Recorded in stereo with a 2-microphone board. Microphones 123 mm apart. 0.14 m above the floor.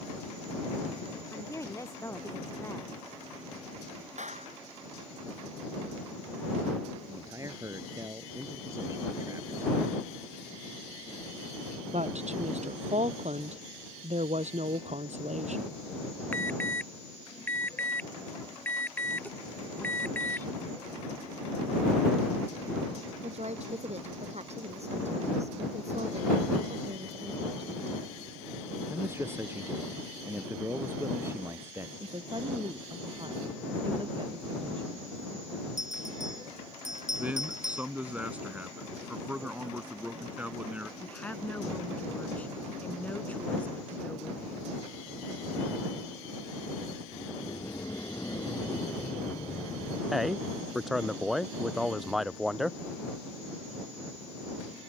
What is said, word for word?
Andiamo, let's go, because it's bad. The entire herd fell into position for traffic. But to Mister Falkland, there was no consolation. George visited the captivity centers and consoled the things of unfortunate. The mistress said she did, and if the girl was willing, she might stay. With a sudden leap of the heart, he looked at the Then some disaster happened. For further onward to broken tablet narrative. You have no home, George, and no choice but to go with you. Hey, returned the boy with all his might of wonder.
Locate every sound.
1.3 s a woman speaking: 25° left (ahead or behind)
4.2 s a clap: 75° right (ahead or behind)
7.1 s a man speaking: 25° right (ahead or behind)
11.9 s a woman speaking: 65° right (ahead or behind)
16.3 s an alarm: 15° left (ahead or behind)
23.2 s a woman speaking: 65° right (ahead or behind)
28.9 s a man speaking: 20° right (ahead or behind)
32.0 s a woman speaking: 45° right (ahead or behind)
35.8 s a bell: 75° left (ahead or behind)
37.1 s a man speaking: 10° right (ahead or behind)
41.0 s a woman speaking: 10° left (ahead or behind)
47.1 s a sliding door: 25° left (ahead or behind)
50.1 s a man speaking: centre (ahead or behind)